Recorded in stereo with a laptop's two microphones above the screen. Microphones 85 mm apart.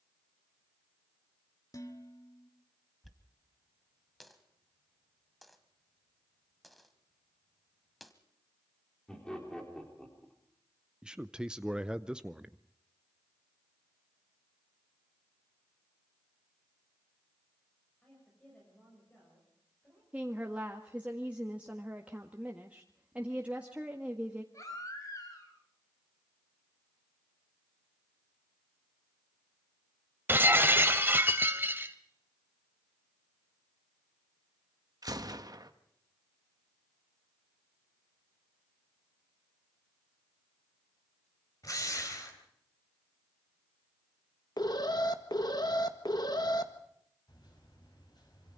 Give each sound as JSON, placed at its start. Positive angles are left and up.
{"t": 1.7, "sound": "dishes clattering", "side_deg": 45, "distance_m": 2.5}
{"t": 3.0, "sound": "a dropped coin", "side_deg": 0, "distance_m": 1.3}
{"t": 9.1, "sound": "laughter", "side_deg": 10, "distance_m": 3.5}
{"t": 11.0, "sound": "a man speaking", "side_deg": -10, "distance_m": 0.6}
{"t": 18.0, "sound": "a woman speaking", "side_deg": 15, "distance_m": 6.5}
{"t": 20.1, "sound": "a woman speaking", "side_deg": -15, "distance_m": 1.7}
{"t": 24.5, "sound": "a baby crying", "side_deg": 40, "distance_m": 4.5}
{"t": 30.3, "sound": "breaking glass", "side_deg": -25, "distance_m": 1.5}
{"t": 35.0, "sound": "a gunshot", "side_deg": -50, "distance_m": 1.0}
{"t": 41.6, "sound": "a drill", "side_deg": 40, "distance_m": 4.0}
{"t": 44.6, "sound": "an alarm", "side_deg": 55, "distance_m": 1.7}
{"t": 47.3, "sound": "a microwave", "side_deg": 55, "distance_m": 5.5}